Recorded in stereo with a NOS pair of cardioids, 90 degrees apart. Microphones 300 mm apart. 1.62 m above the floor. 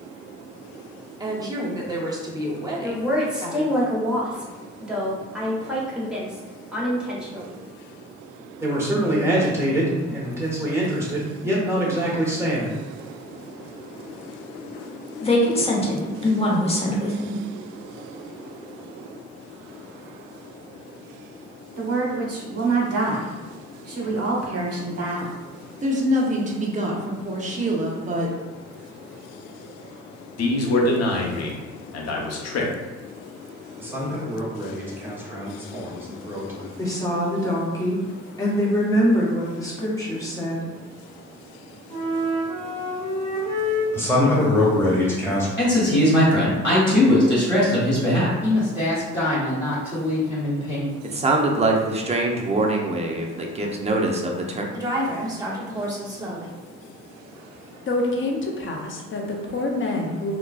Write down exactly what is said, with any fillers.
And hearing that there was to be a wedding... The words sting like a wasp, though I am quite convinced, unintentionally. They were certainly agitated and intensely interested, yet not exactly sad. They consented, and one was sent with him. The word which will not die. Should we all perish in battle? There's nothing to be got from poor Sheila, but... These were denied me, and I was tricked. The sunlit world rays cast round his horns and rode to the... They saw the donkey, and they remembered what the scripture said. The sunlit world rays cast... And since he is my friend, I too was distressed on his behalf. You must ask Diamond not to leave him in pain. It sounded like the strange warning wave that gives notice of the turn. The driver started the horses slowly. Though it came to pass that the poor men who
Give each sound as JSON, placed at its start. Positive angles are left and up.
{"t": 1.2, "sound": "a woman speaking", "azimuth_deg": -15, "distance_m": 0.9}
{"t": 2.8, "sound": "a woman speaking", "azimuth_deg": -5, "distance_m": 1.2}
{"t": 8.6, "sound": "a man speaking", "azimuth_deg": -10, "distance_m": 1.3}
{"t": 15.2, "sound": "a woman speaking", "azimuth_deg": 20, "distance_m": 0.9}
{"t": 21.8, "sound": "a woman speaking", "azimuth_deg": -55, "distance_m": 1.3}
{"t": 25.8, "sound": "a woman speaking", "azimuth_deg": -25, "distance_m": 0.8}
{"t": 30.4, "sound": "a man speaking", "azimuth_deg": 60, "distance_m": 0.9}
{"t": 33.8, "sound": "a man speaking", "azimuth_deg": -5, "distance_m": 1.1}
{"t": 36.8, "sound": "a woman speaking", "azimuth_deg": 10, "distance_m": 1.2}
{"t": 41.9, "sound": "a flute", "azimuth_deg": 10, "distance_m": 1.5}
{"t": 43.9, "sound": "a man speaking", "azimuth_deg": 10, "distance_m": 1.6}
{"t": 45.6, "sound": "a man speaking", "azimuth_deg": 5, "distance_m": 1.8}
{"t": 48.4, "sound": "a woman speaking", "azimuth_deg": -5, "distance_m": 1.3}
{"t": 51.0, "sound": "a man speaking", "azimuth_deg": -20, "distance_m": 0.6}
{"t": 54.7, "sound": "a woman speaking", "azimuth_deg": -15, "distance_m": 1.2}
{"t": 57.9, "sound": "a woman speaking", "azimuth_deg": 45, "distance_m": 0.7}